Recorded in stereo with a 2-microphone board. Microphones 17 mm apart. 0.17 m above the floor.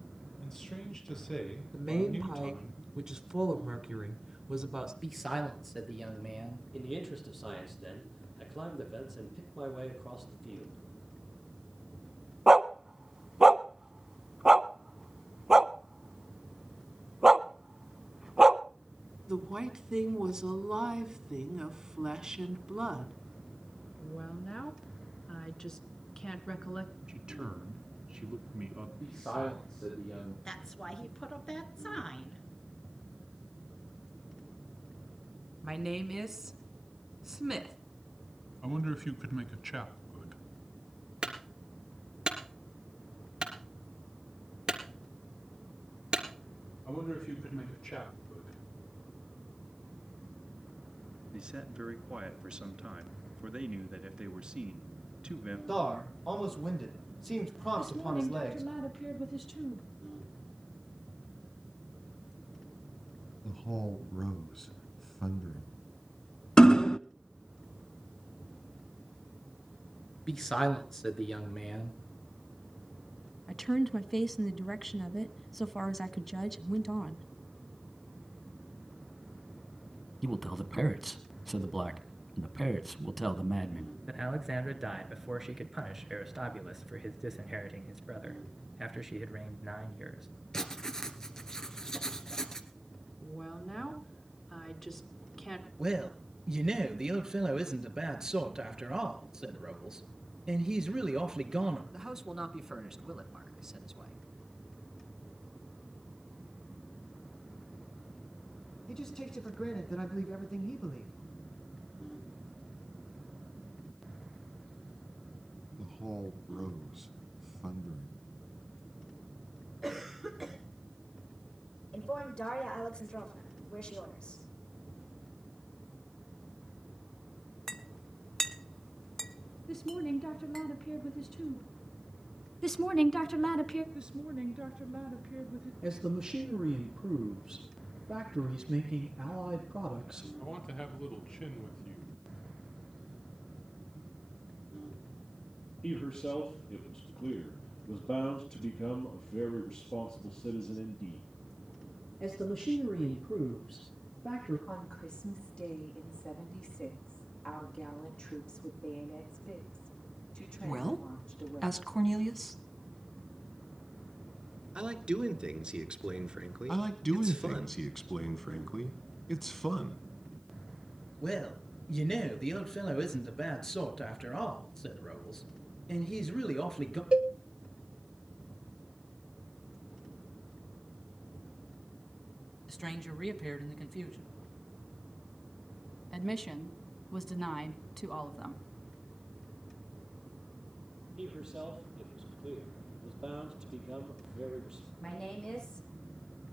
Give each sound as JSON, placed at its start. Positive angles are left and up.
{"t": 0.4, "sound": "a man speaking", "side_deg": 35, "distance_m": 4.0}
{"t": 1.7, "sound": "a woman speaking", "side_deg": -30, "distance_m": 1.5}
{"t": 5.0, "sound": "a man speaking", "side_deg": 10, "distance_m": 4.0}
{"t": 6.7, "sound": "a man speaking", "side_deg": 10, "distance_m": 6.0}
{"t": 12.5, "sound": "a dog barking", "side_deg": -30, "distance_m": 0.6}
{"t": 19.3, "sound": "a woman speaking", "side_deg": -35, "distance_m": 1.8}
{"t": 24.0, "sound": "a woman speaking", "side_deg": 45, "distance_m": 2.0}
{"t": 27.1, "sound": "a man speaking", "side_deg": -50, "distance_m": 1.9}
{"t": 29.0, "sound": "a man speaking", "side_deg": 40, "distance_m": 7.0}
{"t": 30.4, "sound": "a woman speaking", "side_deg": 40, "distance_m": 2.5}
{"t": 35.6, "sound": "a woman speaking", "side_deg": -15, "distance_m": 2.0}
{"t": 38.6, "sound": "a man speaking", "side_deg": -5, "distance_m": 1.4}
{"t": 41.2, "sound": "a clunk", "side_deg": -45, "distance_m": 3.0}
{"t": 46.9, "sound": "a man speaking", "side_deg": 55, "distance_m": 9.0}
{"t": 51.3, "sound": "a man speaking", "side_deg": -55, "distance_m": 1.8}
{"t": 55.7, "sound": "a man speaking", "side_deg": 20, "distance_m": 5.0}
{"t": 57.8, "sound": "a woman speaking", "side_deg": 15, "distance_m": 6.0}
{"t": 63.4, "sound": "a man speaking", "side_deg": 15, "distance_m": 1.8}
{"t": 66.6, "sound": "hammering", "side_deg": 50, "distance_m": 0.5}
{"t": 70.3, "sound": "a man speaking", "side_deg": 30, "distance_m": 2.5}
{"t": 73.5, "sound": "a woman speaking", "side_deg": 10, "distance_m": 1.1}
{"t": 80.2, "sound": "a man speaking", "side_deg": 5, "distance_m": 1.1}
{"t": 84.1, "sound": "a man speaking", "side_deg": -10, "distance_m": 3.0}
{"t": 90.5, "sound": "writing", "side_deg": 35, "distance_m": 2.0}
{"t": 93.2, "sound": "a woman speaking", "side_deg": 25, "distance_m": 2.0}
{"t": 95.8, "sound": "a man speaking", "side_deg": -30, "distance_m": 3.5}
{"t": 101.9, "sound": "a man speaking", "side_deg": -25, "distance_m": 1.8}
{"t": 108.9, "sound": "a man speaking", "side_deg": 35, "distance_m": 1.8}
{"t": 115.8, "sound": "a man speaking", "side_deg": -5, "distance_m": 1.3}
{"t": 119.8, "sound": "a cough", "side_deg": 0, "distance_m": 1.4}
{"t": 121.9, "sound": "a woman speaking", "side_deg": 70, "distance_m": 7.0}
{"t": 127.7, "sound": "a clink", "side_deg": 30, "distance_m": 0.9}
{"t": 129.7, "sound": "a woman speaking", "side_deg": 30, "distance_m": 1.6}
{"t": 132.6, "sound": "a woman speaking", "side_deg": 30, "distance_m": 1.5}
{"t": 133.9, "sound": "a woman speaking", "side_deg": -50, "distance_m": 2.5}
{"t": 135.8, "sound": "a man speaking", "side_deg": -15, "distance_m": 3.5}
{"t": 140.4, "sound": "a man speaking", "side_deg": 50, "distance_m": 3.0}
{"t": 145.8, "sound": "a man speaking", "side_deg": 65, "distance_m": 3.0}
{"t": 152.2, "sound": "a man speaking", "side_deg": 25, "distance_m": 3.0}
{"t": 154.7, "sound": "a woman speaking", "side_deg": 85, "distance_m": 8.5}
{"t": 160.6, "sound": "a woman speaking", "side_deg": 15, "distance_m": 1.7}
{"t": 164.8, "sound": "a man speaking", "side_deg": -60, "distance_m": 2.0}
{"t": 166.7, "sound": "a man speaking", "side_deg": 20, "distance_m": 1.1}
{"t": 171.2, "sound": "a man speaking", "side_deg": 35, "distance_m": 3.0}
{"t": 177.1, "sound": "a cowbell", "side_deg": -70, "distance_m": 0.8}
{"t": 182.7, "sound": "a man speaking", "side_deg": 20, "distance_m": 1.5}
{"t": 186.1, "sound": "a woman speaking", "side_deg": 20, "distance_m": 1.3}
{"t": 191.2, "sound": "a man speaking", "side_deg": -35, "distance_m": 4.0}
{"t": 195.0, "sound": "a woman speaking", "side_deg": 60, "distance_m": 7.5}